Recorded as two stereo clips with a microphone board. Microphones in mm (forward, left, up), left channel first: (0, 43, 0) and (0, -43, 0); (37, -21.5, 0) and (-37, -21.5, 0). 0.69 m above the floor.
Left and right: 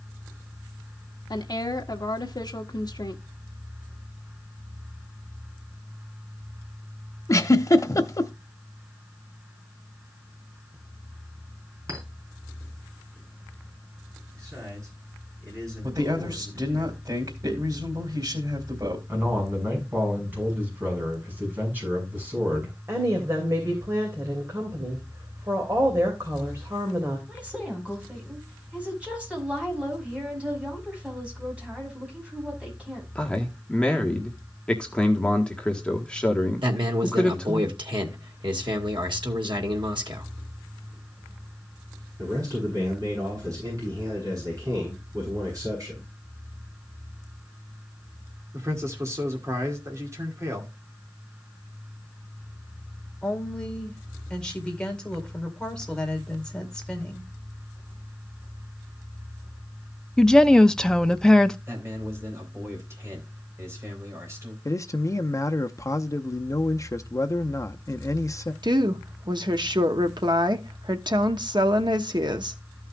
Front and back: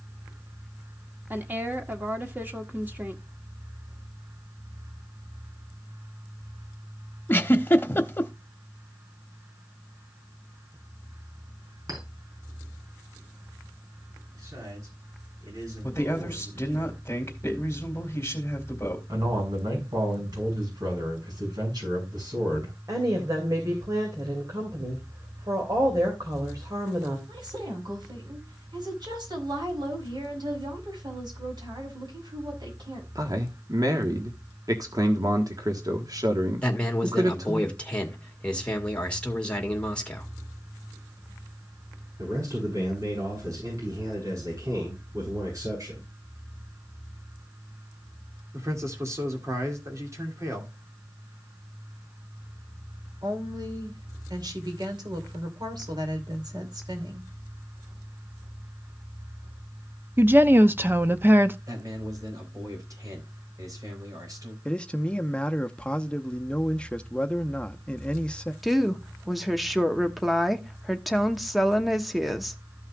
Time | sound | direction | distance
1.3 | a woman speaking | 120° left | 1.2 m
7.3 | a giggle | 55° left | 0.7 m
11.9 | a clink | 140° right | 4.5 m
14.3 | a man speaking | 145° right | 8.5 m
15.8 | a man speaking | 55° right | 2.5 m
19.1 | a man speaking | 155° right | 6 m
22.9 | a woman speaking | 145° right | 2.5 m
27.3 | a woman speaking | 165° right | 5.5 m
33.1 | a man speaking | 165° left | 1.4 m
36.6 | a man speaking | 75° right | 2.0 m
42.2 | a man speaking | 140° right | 7 m
48.5 | a man speaking | 140° right | 2 m
53.2 | a woman speaking | 170° left | 2.5 m
60.2 | a woman speaking | 165° left | 0.6 m
61.7 | a man speaking | 145° right | 3.5 m
64.7 | a man speaking | 70° left | 0.6 m
68.6 | a woman speaking | 90° right | 1.0 m